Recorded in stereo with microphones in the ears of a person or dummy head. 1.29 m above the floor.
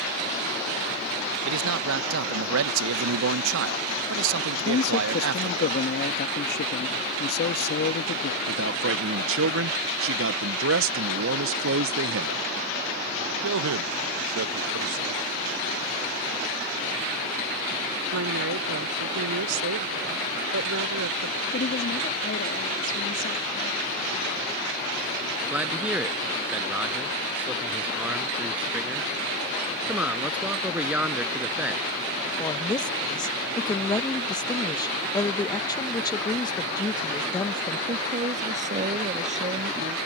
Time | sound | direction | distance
1.4 | a man speaking | 75° right (ahead or behind) | ?
4.7 | a man speaking | 55° left (ahead or behind) | ?
8.5 | a man speaking | 65° right (ahead or behind) | ?
13.4 | a man speaking | 80° right | ?
18.1 | a woman speaking | 85° right | ?
21.5 | a woman speaking | 50° left (ahead or behind) | ?
25.5 | a man speaking | 5° right (ahead or behind) | ?
32.4 | a woman speaking | 20° left (ahead or behind) | ?
37.9 | a woman speaking | 35° right (ahead or behind) | ?